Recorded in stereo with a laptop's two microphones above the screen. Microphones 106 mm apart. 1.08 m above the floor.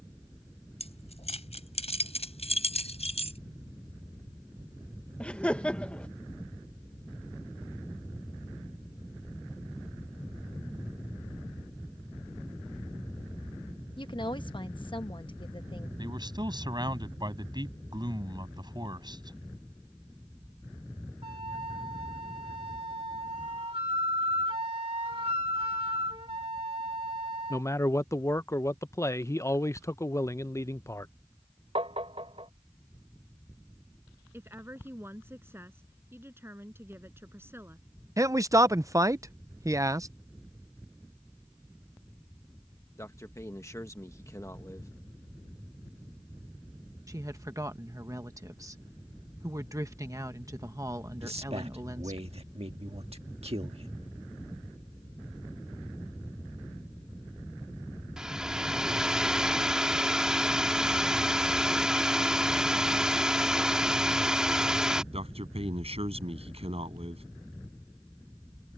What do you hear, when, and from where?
0.8 s keys jangling: 85° left; by 3.4 s 75° left (ahead or behind)
5.2 s laughter: 10° left (ahead or behind)
14.0 s a woman speaking: 50° left (ahead or behind)
16.0 s a man speaking: 45° right (ahead or behind)
21.2 s a flute: 60° right (ahead or behind)
27.5 s a man speaking: 30° left (ahead or behind)
31.8 s tapping: 75° right (ahead or behind)
34.3 s a woman speaking: 20° right (ahead or behind)
38.2 s a man speaking: 30° right (ahead or behind)
43.0 s a man speaking: 30° left (ahead or behind)
47.1 s a woman speaking: 35° right (ahead or behind)
51.2 s a man speaking: 75° right (ahead or behind)
58.2 s a hair dryer: 5° right (ahead or behind)
65.1 s a man speaking: 70° right (ahead or behind)